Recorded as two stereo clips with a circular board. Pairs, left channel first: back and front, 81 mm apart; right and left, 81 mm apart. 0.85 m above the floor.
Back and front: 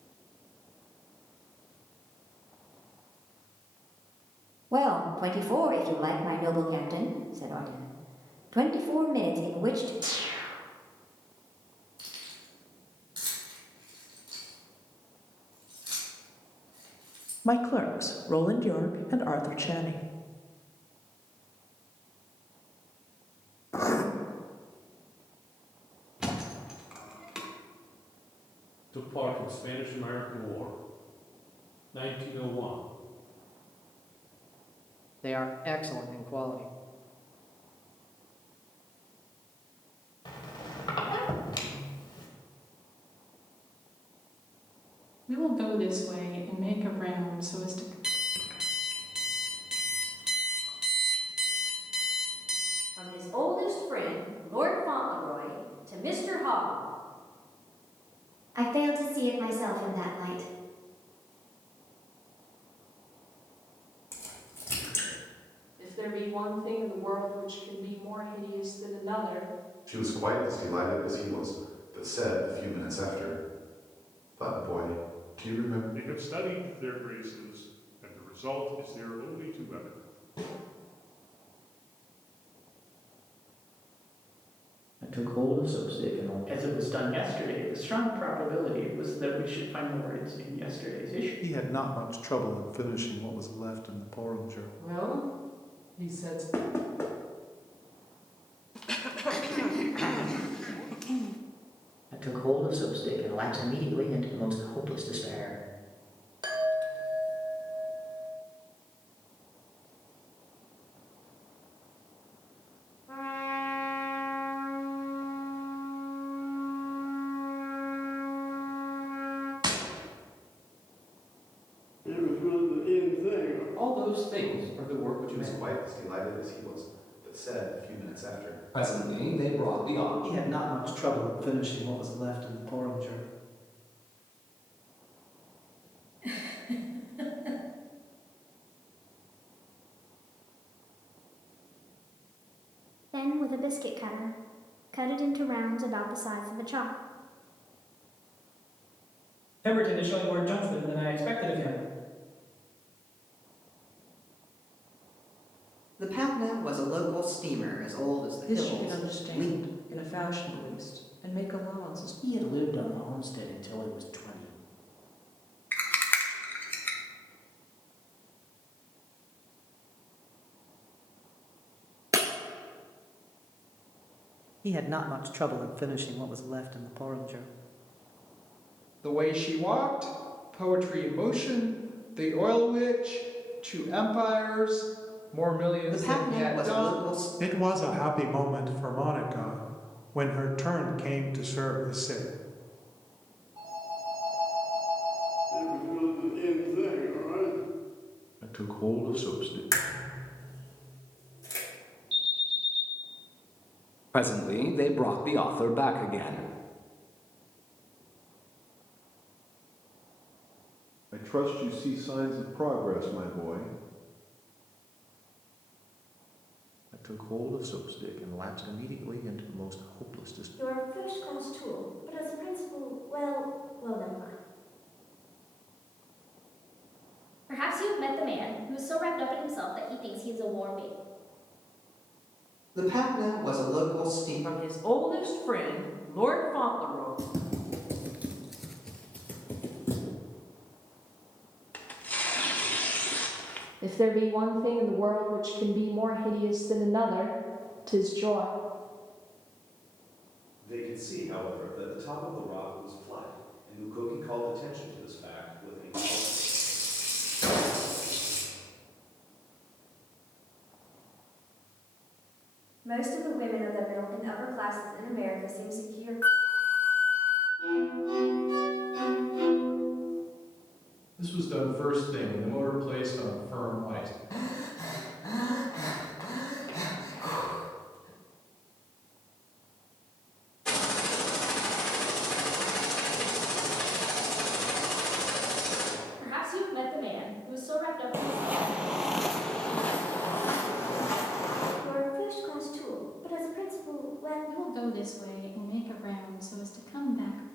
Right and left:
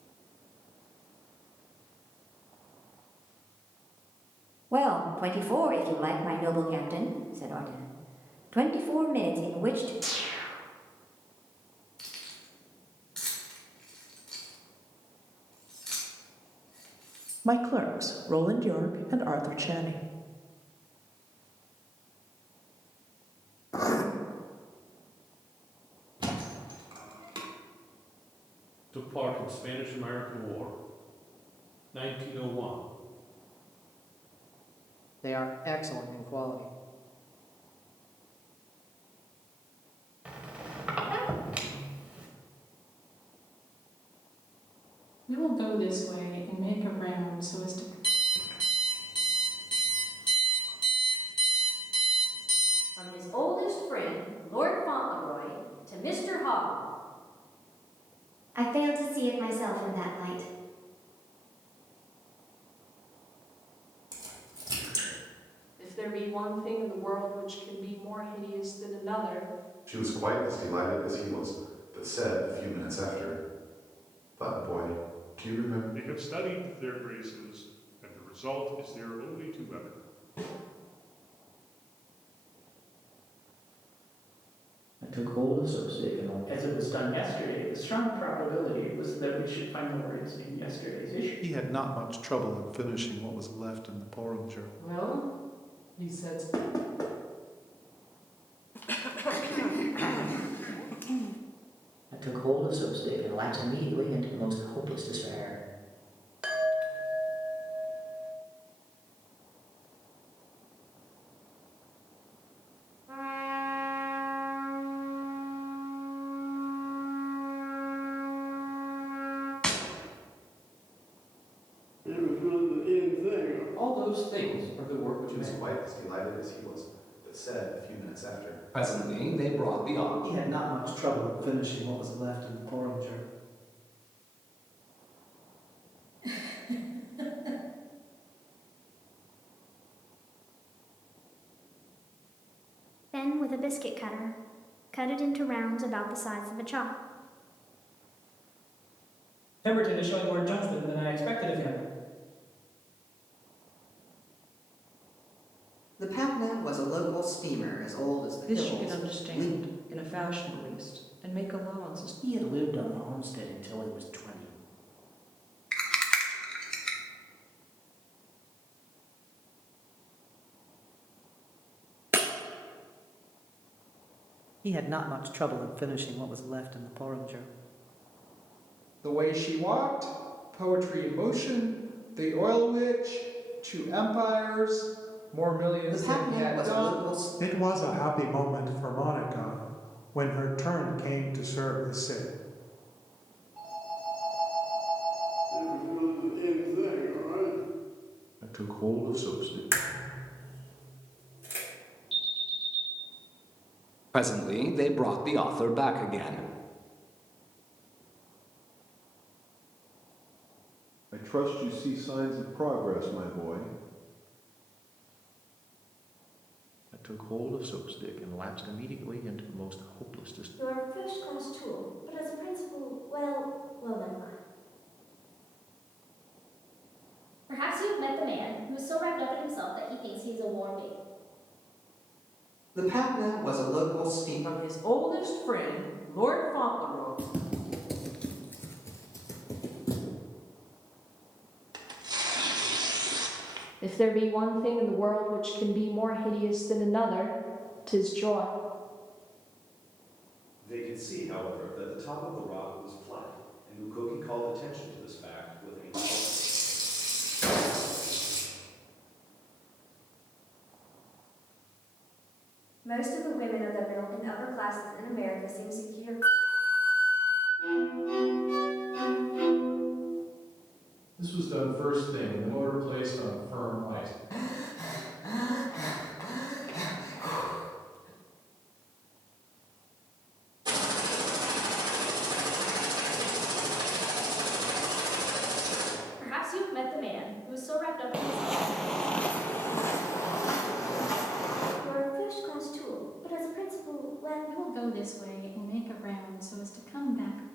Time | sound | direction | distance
4.7 | a woman speaking | 30° left | 1.0 m
10.0 | a whoosh | straight ahead | 1.7 m
12.0 | keys jangling | 10° right | 2.0 m
17.4 | a woman speaking | 130° left | 0.6 m
23.7 | writing | 130° right | 0.6 m
26.2 | a thud | 80° left | 1.2 m
28.9 | a man speaking | straight behind | 1.0 m
35.2 | a man speaking | 115° right | 0.6 m
40.2 | a squeak | 160° left | 1.3 m
45.3 | a woman speaking | 80° right | 1.7 m
48.0 | an alarm clock | 80° right | 1.1 m
53.0 | a woman speaking | 50° right | 2.0 m
58.5 | a woman speaking | 40° left | 1.8 m
64.1 | a crack | 120° left | 2 m
65.8 | a woman speaking | straight ahead | 2 m
69.9 | a man speaking | 35° left | 3 m
75.9 | a man speaking | 15° left | 1.1 m
80.4 | a snare drum | 155° right | 3 m
85.0 | a man speaking | 65° left | 1.0 m
86.5 | a man speaking | 75° right | 1.6 m
91.4 | a man speaking | 175° right | 0.7 m
94.8 | a woman speaking | 50° right | 3 m
96.5 | knocking | 125° right | 1.1 m
98.8 | throat clearing | 105° right | 0.6 m
102.1 | a man speaking | 75° left | 2 m
106.4 | a chime | 15° left | 1.0 m
113.1 | a trumpet | 135° left | 1.2 m
119.6 | tapping | 10° right | 1.5 m
122.0 | a man speaking | 135° left | 0.6 m
123.8 | a man speaking | 65° right | 2 m
125.3 | a man speaking | 70° right | 3.5 m
128.7 | a man speaking | 175° right | 2.5 m
130.2 | a man speaking | 85° left | 1.9 m
136.2 | a giggle | 70° left | 1.6 m
143.1 | a woman speaking | 5° right | 0.8 m
149.6 | a man speaking | 115° right | 2.5 m
156.0 | a man speaking | 60° right | 1.4 m
158.5 | a woman speaking | 160° left | 1.0 m
162.2 | a man speaking | 155° left | 1.1 m
165.7 | a rattle | 155° right | 0.8 m
172.1 | breaking glass | 35° left | 1.4 m
174.6 | a man speaking | 40° left | 0.5 m
179.0 | a woman speaking | 75° left | 1.1 m
185.9 | a man speaking | 100° left | 1.0 m
187.4 | a man speaking | 85° right | 0.9 m
193.6 | a phone ringing | 10° left | 3 m
195.5 | a man speaking | 105° left | 1.2 m
198.4 | a man speaking | 115° left | 1.0 m
199.7 | a crack | 145° left | 2 m
202.1 | an alarm | straight ahead | 2.5 m
204.1 | a man speaking | 170° right | 0.6 m
211.1 | a man speaking | 45° left | 0.7 m
216.9 | a man speaking | 20° left | 0.7 m
220.6 | a woman speaking | 115° right | 2.5 m
227.5 | a woman speaking | 85° left | 1.9 m
232.8 | a man speaking | 30° left | 2 m
234.4 | a woman speaking | 110° right | 1.2 m
237.2 | footsteps | 25° left | 1.3 m
241.7 | tearing paper | 110° left | 0.6 m
243.8 | a woman speaking | 15° right | 0.6 m
250.6 | a man speaking | straight ahead | 2 m
255.9 | a running tap | 60° left | 1.9 m
257.4 | a gunshot | 160° right | 2.5 m
262.9 | a woman speaking | 45° right | 1.9 m
266.2 | a flute | 130° right | 0.5 m
267.6 | a violin | 15° right | 3 m
271.2 | a man speaking | 95° left | 3 m
274.3 | breathing | 135° right | 1.8 m
280.6 | typing on a keyboard | 100° left | 2.5 m
286.2 | a woman speaking | straight ahead | 2 m
288.1 | footsteps | 30° left | 1.0 m
291.8 | a woman speaking | 130° right | 2.5 m
294.5 | a woman speaking | 145° right | 1.6 m